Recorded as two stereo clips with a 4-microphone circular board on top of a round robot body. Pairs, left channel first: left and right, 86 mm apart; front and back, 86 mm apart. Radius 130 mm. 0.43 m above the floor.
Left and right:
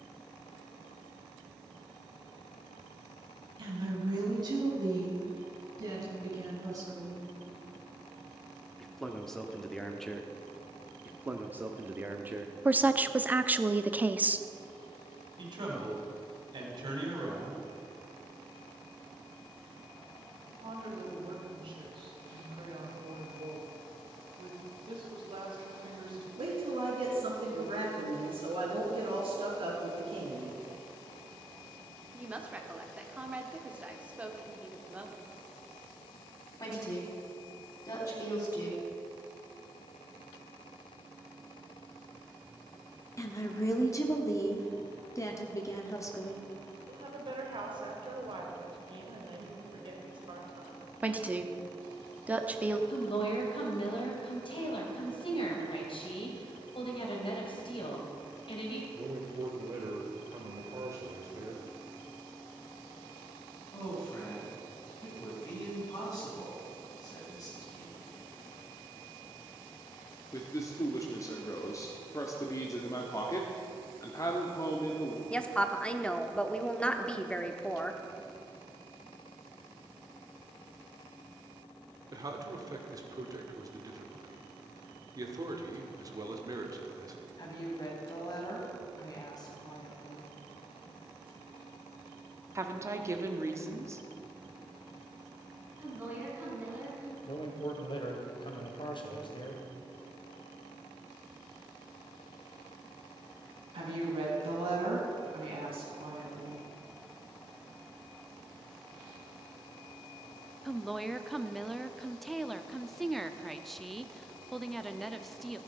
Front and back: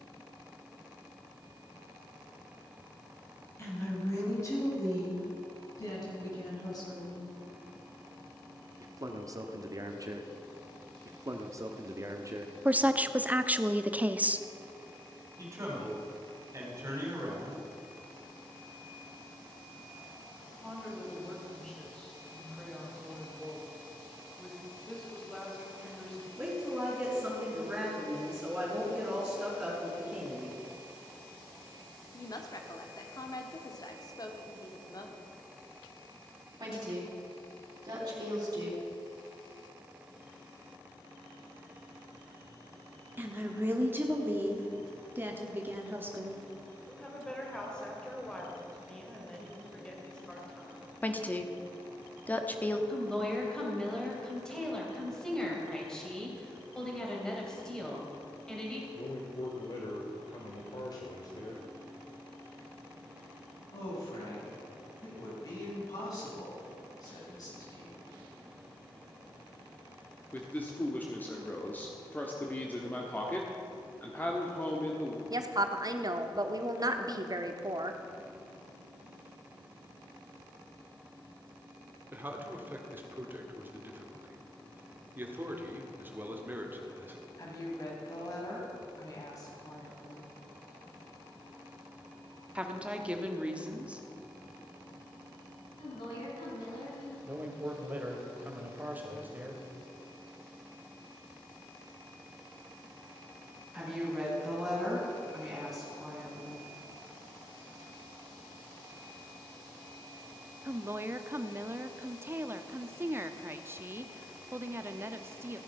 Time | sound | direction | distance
3.6 | a woman speaking | 60° right | 3.5 m
8.8 | a man speaking | 175° left | 1.5 m
11.1 | a man speaking | 150° right | 1.0 m
12.7 | a woman speaking | 130° right | 0.7 m
15.4 | a man speaking | 125° right | 3 m
20.5 | a woman speaking | 80° right | 3.5 m
26.4 | a woman speaking | 95° right | 5.5 m
32.1 | a woman speaking | 20° right | 1.8 m
36.6 | a woman speaking | 135° left | 3.5 m
43.2 | a woman speaking | 125° left | 1.3 m
46.9 | a woman speaking | 80° right | 2.5 m
51.0 | a woman speaking | 40° right | 1.3 m
52.9 | a woman speaking | 85° left | 3 m
59.0 | a man speaking | 35° right | 1.7 m
63.7 | a man speaking | 45° left | 5.5 m
70.3 | a man speaking | 60° left | 1.5 m
75.3 | a woman speaking | 165° left | 1.2 m
82.1 | a man speaking | 120° right | 2 m
87.4 | a woman speaking | 50° left | 3.5 m
92.5 | a woman speaking | 110° right | 1.5 m
95.8 | a woman speaking | 20° right | 6 m
97.3 | a man speaking | 110° left | 2 m
103.7 | a woman speaking | 90° right | 5 m
110.7 | a woman speaking | 175° left | 0.8 m